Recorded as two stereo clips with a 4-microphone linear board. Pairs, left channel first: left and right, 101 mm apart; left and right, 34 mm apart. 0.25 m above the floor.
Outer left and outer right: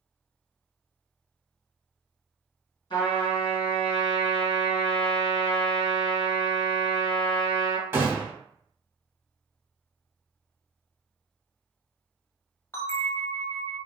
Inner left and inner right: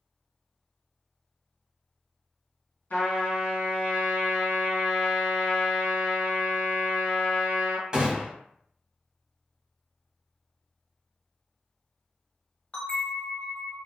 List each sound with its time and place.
2.9 s a trumpet: 50° left (ahead or behind), 1.9 m
7.9 s a gunshot: 20° right (ahead or behind), 1.4 m
12.7 s a bell: 30° left (ahead or behind), 1.0 m